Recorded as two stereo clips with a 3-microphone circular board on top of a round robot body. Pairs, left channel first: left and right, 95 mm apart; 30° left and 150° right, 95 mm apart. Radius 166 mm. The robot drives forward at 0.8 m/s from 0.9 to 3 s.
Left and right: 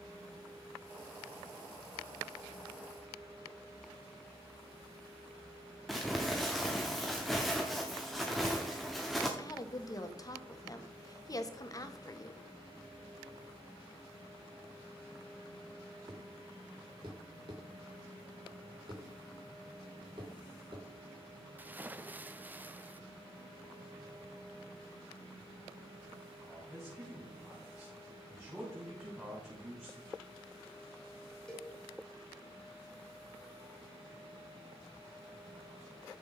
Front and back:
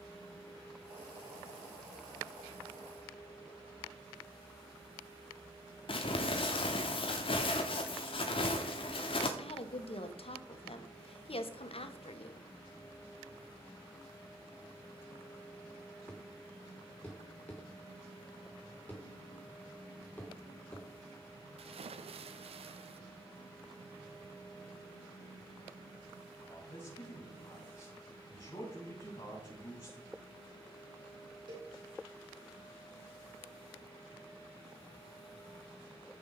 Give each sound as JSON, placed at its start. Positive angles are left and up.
{"t": 5.9, "sound": "crumpling", "azimuth_deg": 0, "distance_m": 0.6}
{"t": 9.4, "sound": "a woman speaking", "azimuth_deg": 40, "distance_m": 1.1}
{"t": 16.1, "sound": "a thud", "azimuth_deg": -40, "distance_m": 0.7}
{"t": 21.6, "sound": "a splash", "azimuth_deg": -165, "distance_m": 0.6}
{"t": 26.4, "sound": "a man speaking", "azimuth_deg": -15, "distance_m": 4.0}
{"t": 31.5, "sound": "a cowbell", "azimuth_deg": 170, "distance_m": 3.0}